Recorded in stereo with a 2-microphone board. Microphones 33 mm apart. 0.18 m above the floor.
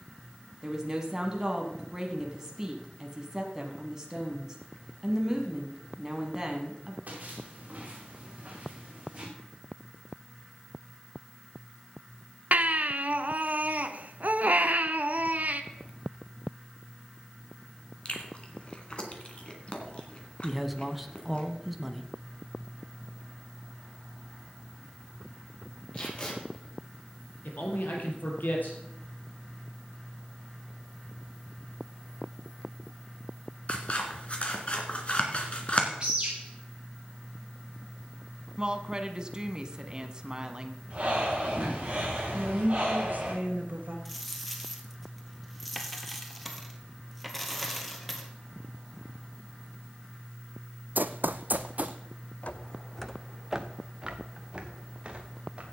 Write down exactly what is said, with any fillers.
There was no sound at all but the breaking of his feet as he set them on the stones, and the movement, now and then, of He has lost all his money. If only I can forget. Small credit is due me, said Anne, smiling.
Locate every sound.
0.6 s a woman speaking: 15° right (ahead or behind), 1.5 m
7.1 s footsteps: 50° right (ahead or behind), 6 m; by 9.3 s 30° right (ahead or behind), 6.5 m
12.5 s a baby crying: 55° right (ahead or behind), 0.7 m
18.1 s chewing: 35° left (ahead or behind), 2.0 m
20.4 s a man speaking: centre (ahead or behind), 1.1 m
25.9 s tape being pulled: 40° left (ahead or behind), 5 m
27.4 s a man speaking: 75° left (ahead or behind), 3.5 m
33.7 s scissors: 40° left (ahead or behind), 2 m
36.0 s a bird: 30° right (ahead or behind), 5.5 m
38.6 s a woman speaking: 25° right (ahead or behind), 1.1 m
40.9 s breathing: 35° right (ahead or behind), 6.5 m
42.3 s a woman speaking: 65° right (ahead or behind), 2.5 m
44.0 s a dropped coin: centre (ahead or behind), 1.5 m
51.0 s running footsteps: 70° right (ahead or behind), 0.6 m; by 52.0 s 45° right (ahead or behind), 1.1 m
52.4 s footsteps: 50° left (ahead or behind), 0.6 m; by 55.6 s 35° right (ahead or behind), 3 m